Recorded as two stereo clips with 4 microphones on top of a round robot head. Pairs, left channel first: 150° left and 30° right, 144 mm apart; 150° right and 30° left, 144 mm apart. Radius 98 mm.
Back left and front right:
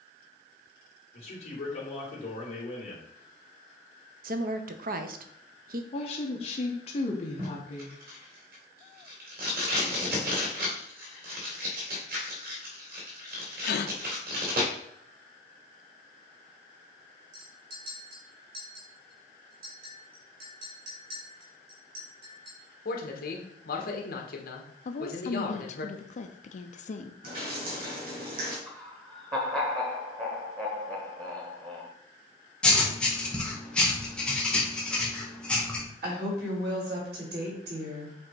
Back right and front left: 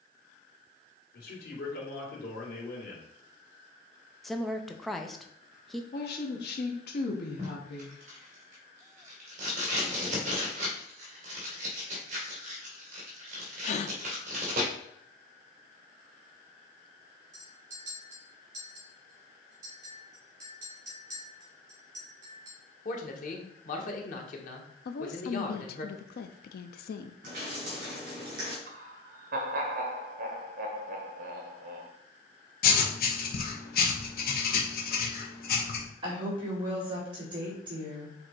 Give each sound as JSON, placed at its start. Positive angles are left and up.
{"t": 1.1, "sound": "a man speaking", "azimuth_deg": -165, "distance_m": 2.5}
{"t": 4.2, "sound": "a woman speaking", "azimuth_deg": -60, "distance_m": 0.7}
{"t": 5.9, "sound": "a woman speaking", "azimuth_deg": -160, "distance_m": 1.1}
{"t": 7.4, "sound": "tape being pulled", "azimuth_deg": -10, "distance_m": 2.5}
{"t": 13.6, "sound": "a gasp", "azimuth_deg": 165, "distance_m": 0.6}
{"t": 17.3, "sound": "a clink", "azimuth_deg": -5, "distance_m": 3.5}
{"t": 22.9, "sound": "a man speaking", "azimuth_deg": 175, "distance_m": 1.2}
{"t": 24.9, "sound": "a woman speaking", "azimuth_deg": -170, "distance_m": 0.6}
{"t": 27.2, "sound": "dripping", "azimuth_deg": 0, "distance_m": 3.5}
{"t": 28.7, "sound": "laughter", "azimuth_deg": 35, "distance_m": 0.8}
{"t": 32.6, "sound": "writing", "azimuth_deg": -130, "distance_m": 1.3}
{"t": 36.0, "sound": "a woman speaking", "azimuth_deg": -30, "distance_m": 3.0}